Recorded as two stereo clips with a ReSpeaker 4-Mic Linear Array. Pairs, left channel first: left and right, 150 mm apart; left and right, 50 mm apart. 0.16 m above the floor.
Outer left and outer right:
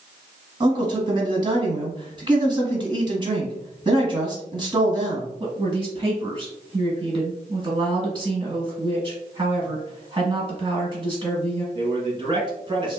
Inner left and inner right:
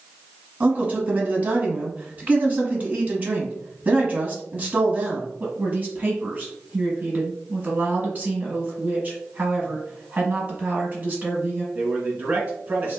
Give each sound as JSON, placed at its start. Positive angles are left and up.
{"t": 0.6, "sound": "a man speaking", "side_deg": -30, "distance_m": 1.2}
{"t": 5.4, "sound": "a woman speaking", "side_deg": -35, "distance_m": 1.5}
{"t": 11.8, "sound": "a man speaking", "side_deg": -35, "distance_m": 1.4}